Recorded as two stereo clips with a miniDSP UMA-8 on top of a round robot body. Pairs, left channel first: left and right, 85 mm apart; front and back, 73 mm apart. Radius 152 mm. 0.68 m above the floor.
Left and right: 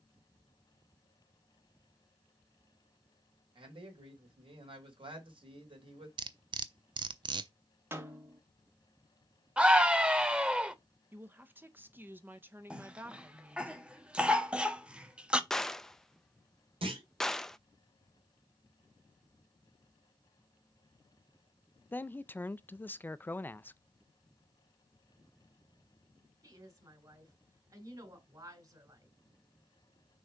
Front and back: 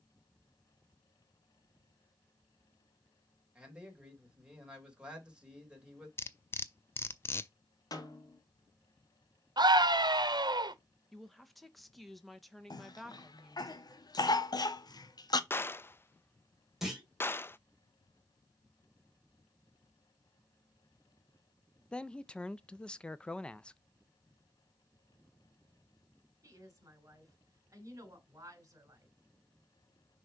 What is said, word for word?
And they agreed with me, and I was glad to see that he would. You will have to excuse my turning my back on you. Then he turned to the Scarecrow and asked, "She is my wife, and you know what wives are like."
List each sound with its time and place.
3.5 s a man speaking: 105° right, 3 m
6.2 s cutlery clinking: 60° right, 0.5 m
7.9 s a snare drum: 30° right, 1.6 m
9.6 s a scream: 170° right, 1.1 m
11.1 s a woman speaking: 90° right, 0.9 m
12.7 s a cough: 15° right, 1.1 m
15.5 s a gunshot: 10° left, 0.6 m
16.8 s a clunk: 95° right, 2 m
21.9 s a man speaking: 60° left, 0.6 m
26.4 s a woman speaking: 135° right, 3.5 m